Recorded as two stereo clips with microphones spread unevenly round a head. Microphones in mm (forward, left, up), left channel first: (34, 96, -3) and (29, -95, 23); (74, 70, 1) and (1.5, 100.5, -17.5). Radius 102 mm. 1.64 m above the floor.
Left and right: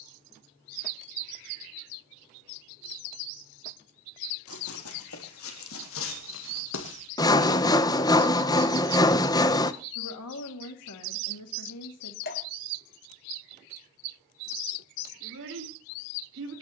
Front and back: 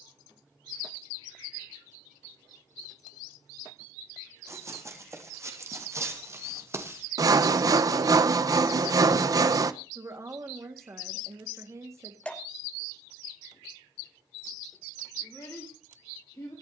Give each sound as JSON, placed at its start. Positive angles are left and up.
{"t": 4.5, "sound": "running footsteps", "azimuth_deg": 105, "distance_m": 4.0}
{"t": 7.2, "sound": "sawing", "azimuth_deg": 160, "distance_m": 0.7}
{"t": 9.9, "sound": "a woman speaking", "azimuth_deg": 100, "distance_m": 1.6}
{"t": 12.2, "sound": "dripping", "azimuth_deg": 50, "distance_m": 2.5}
{"t": 15.2, "sound": "a child speaking", "azimuth_deg": -85, "distance_m": 3.0}